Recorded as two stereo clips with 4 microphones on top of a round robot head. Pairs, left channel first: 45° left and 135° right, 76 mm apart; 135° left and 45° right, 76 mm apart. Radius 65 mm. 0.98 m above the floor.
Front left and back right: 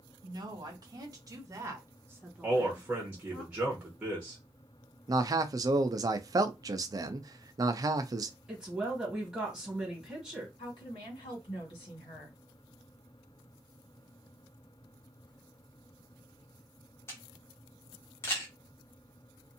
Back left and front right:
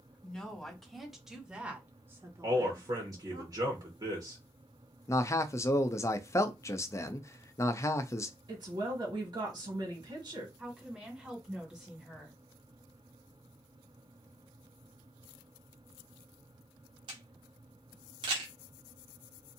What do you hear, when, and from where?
0.2 s a woman speaking: 150° right, 1.4 m; by 3.4 s 40° right, 1.2 m
2.4 s a man speaking: 65° right, 1.0 m
5.1 s a man speaking: 175° right, 0.6 m
8.5 s a woman speaking: 60° right, 1.4 m
10.6 s a woman speaking: 30° left, 1.7 m
17.1 s a camera shutter: 15° right, 0.8 m